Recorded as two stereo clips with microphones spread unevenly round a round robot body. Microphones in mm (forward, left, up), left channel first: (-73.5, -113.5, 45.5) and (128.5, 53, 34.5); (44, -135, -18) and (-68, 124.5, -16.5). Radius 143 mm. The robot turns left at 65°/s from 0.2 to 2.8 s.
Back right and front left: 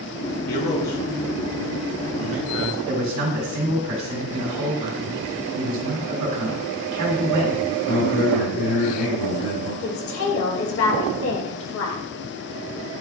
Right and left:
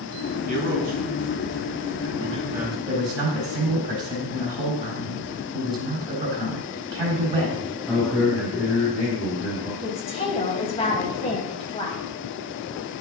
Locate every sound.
0.5 s a man speaking: 170° left, 1.7 m; by 2.8 s 20° left, 1.7 m
2.9 s a man speaking: 40° left, 3 m
7.9 s a man speaking: 160° right, 3.5 m
9.8 s a woman speaking: 130° right, 1.7 m